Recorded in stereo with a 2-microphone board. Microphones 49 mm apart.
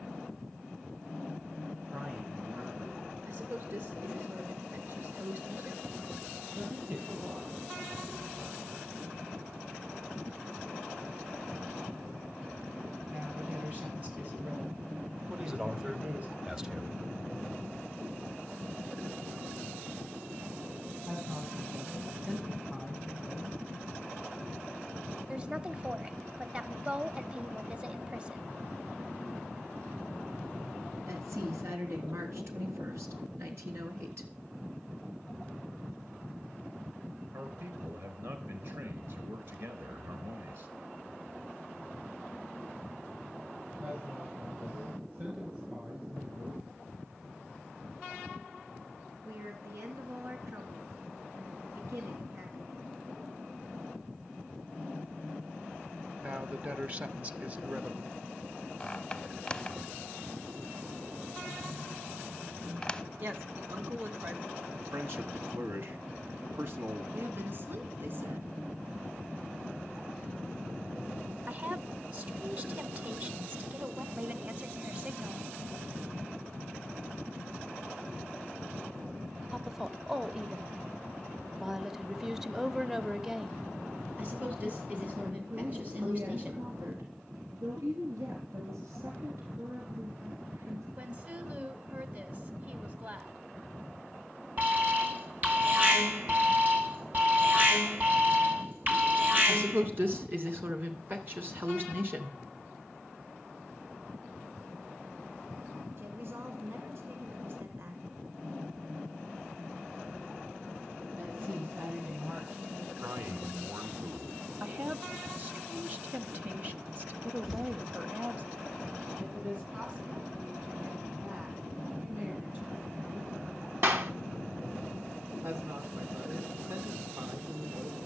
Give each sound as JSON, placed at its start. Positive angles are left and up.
{"t": 1.9, "sound": "a man speaking", "side_deg": -40, "distance_m": 8.0}
{"t": 3.3, "sound": "a woman speaking", "side_deg": -65, "distance_m": 4.5}
{"t": 6.5, "sound": "a man speaking", "side_deg": -30, "distance_m": 7.0}
{"t": 13.1, "sound": "a man speaking", "side_deg": -35, "distance_m": 6.0}
{"t": 15.3, "sound": "a man speaking", "side_deg": -15, "distance_m": 1.4}
{"t": 21.1, "sound": "a woman speaking", "side_deg": -20, "distance_m": 2.0}
{"t": 25.3, "sound": "a woman speaking", "side_deg": -20, "distance_m": 1.1}
{"t": 31.1, "sound": "a woman speaking", "side_deg": -65, "distance_m": 4.0}
{"t": 37.3, "sound": "a man speaking", "side_deg": -60, "distance_m": 4.0}
{"t": 43.8, "sound": "a woman speaking", "side_deg": -35, "distance_m": 4.0}
{"t": 49.2, "sound": "a woman speaking", "side_deg": -65, "distance_m": 3.5}
{"t": 56.2, "sound": "a man speaking", "side_deg": -30, "distance_m": 1.2}
{"t": 58.8, "sound": "a squeak", "side_deg": 15, "distance_m": 1.1}
{"t": 63.2, "sound": "a woman speaking", "side_deg": -50, "distance_m": 2.0}
{"t": 64.8, "sound": "a man speaking", "side_deg": -50, "distance_m": 1.7}
{"t": 67.1, "sound": "a woman speaking", "side_deg": -50, "distance_m": 3.5}
{"t": 71.5, "sound": "a woman speaking", "side_deg": -35, "distance_m": 1.5}
{"t": 74.2, "sound": "a woman speaking", "side_deg": -30, "distance_m": 1.1}
{"t": 79.5, "sound": "a woman speaking", "side_deg": -10, "distance_m": 1.1}
{"t": 84.2, "sound": "a woman speaking", "side_deg": -35, "distance_m": 5.0}
{"t": 85.5, "sound": "a woman speaking", "side_deg": -70, "distance_m": 4.5}
{"t": 91.0, "sound": "a woman speaking", "side_deg": -35, "distance_m": 2.0}
{"t": 94.6, "sound": "an alarm", "side_deg": -35, "distance_m": 3.5}
{"t": 99.5, "sound": "a woman speaking", "side_deg": -45, "distance_m": 3.0}
{"t": 106.0, "sound": "a woman speaking", "side_deg": -55, "distance_m": 2.0}
{"t": 111.2, "sound": "a woman speaking", "side_deg": -40, "distance_m": 8.0}
{"t": 113.0, "sound": "a man speaking", "side_deg": -60, "distance_m": 3.5}
{"t": 114.6, "sound": "a woman speaking", "side_deg": -35, "distance_m": 1.3}
{"t": 117.4, "sound": "an explosion", "side_deg": -5, "distance_m": 0.7}
{"t": 119.2, "sound": "a woman speaking", "side_deg": -35, "distance_m": 8.0}
{"t": 123.8, "sound": "a clap", "side_deg": -50, "distance_m": 1.5}
{"t": 125.4, "sound": "a woman speaking", "side_deg": -60, "distance_m": 3.0}